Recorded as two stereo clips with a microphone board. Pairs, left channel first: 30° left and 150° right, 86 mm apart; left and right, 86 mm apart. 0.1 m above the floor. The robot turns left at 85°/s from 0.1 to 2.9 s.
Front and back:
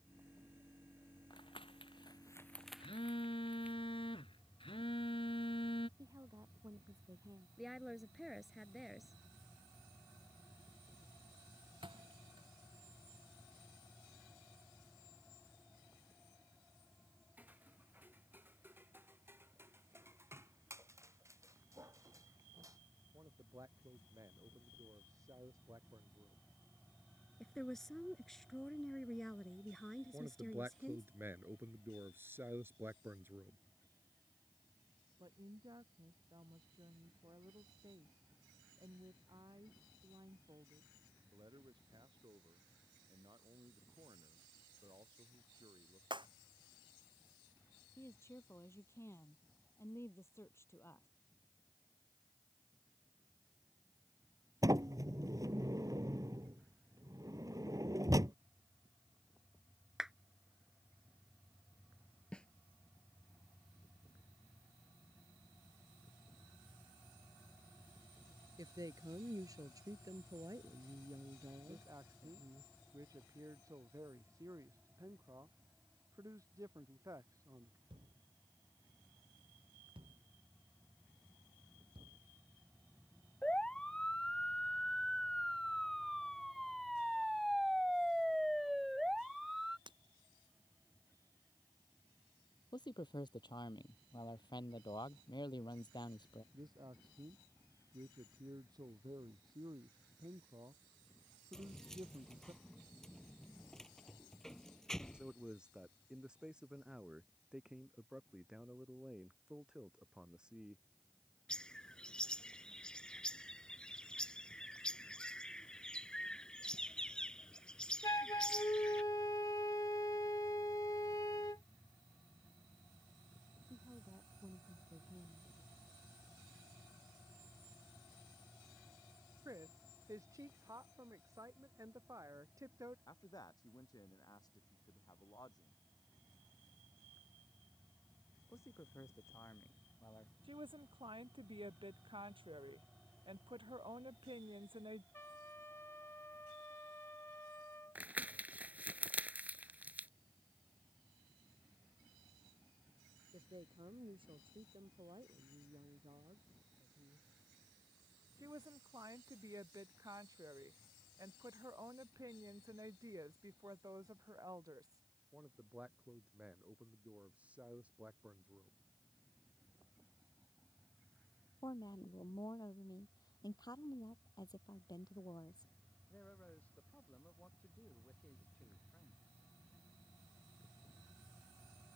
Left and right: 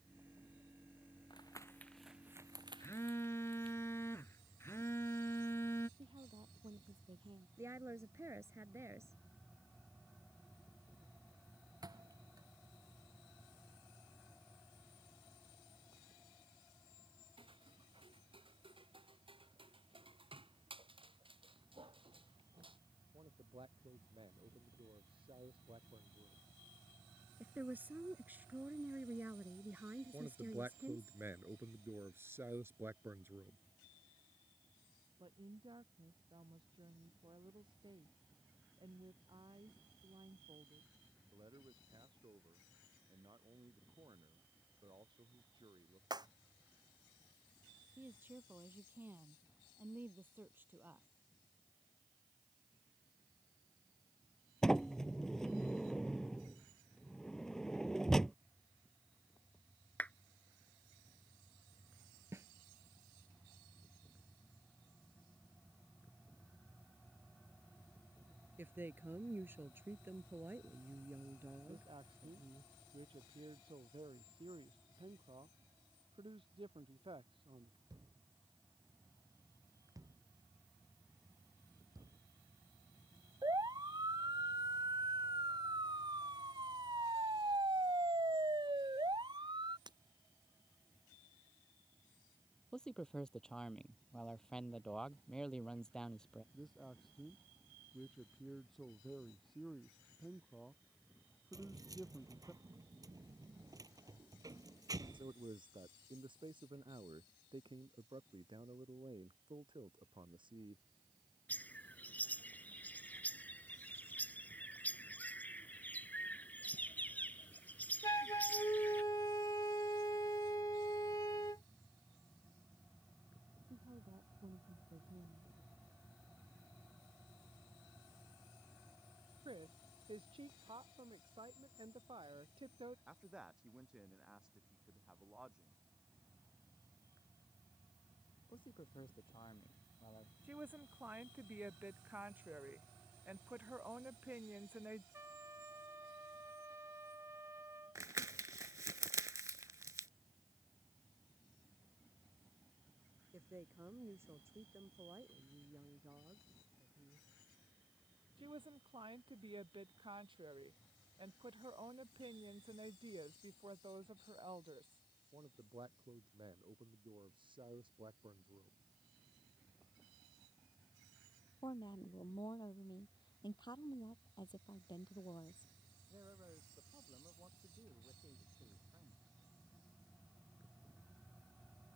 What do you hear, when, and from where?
1.3 s crumpling: 60° left; by 3.8 s 75° right
2.8 s a phone buzzing: 35° left; by 5.9 s 30° left
6.0 s a woman speaking: 100° right
7.6 s a woman speaking: 65° right
11.8 s a thud: 130° right
17.4 s footsteps: 80° right; by 22.8 s 100° right
23.1 s a man speaking: 100° right
27.4 s a woman speaking: 50° right
30.1 s a man speaking: 120° right
35.2 s a woman speaking: 115° right
41.3 s a man speaking: 120° right
46.1 s breaking glass: 125° right
48.0 s a woman speaking: 25° right
54.6 s a sliding door: 170° left
60.0 s a clap: 135° left
62.3 s a snare drum: 45° right
68.6 s a woman speaking: 145° right
71.7 s a man speaking: 100° right
77.9 s a thud: 135° right
83.4 s a siren: 50° right; by 89.8 s 60° right
89.9 s breaking glass: 125° right
92.7 s a man speaking: 10° left
96.5 s a man speaking: straight behind
101.5 s keys jangling: 55° right
105.1 s a man speaking: 70° right
111.5 s a bird: 90° left
118.0 s a flute: 60° left
123.7 s a woman speaking: 70° right
129.4 s a woman speaking: 100° right
133.1 s a man speaking: 10° right
138.5 s a man speaking: 85° left
140.4 s a woman speaking: 160° right
145.1 s a trumpet: 30° right
147.9 s crumpling: 90° right
153.3 s a woman speaking: 150° right
158.4 s a woman speaking: 105° right
165.3 s a man speaking: 75° right
171.6 s a woman speaking: 65° left
176.1 s a man speaking: 45° right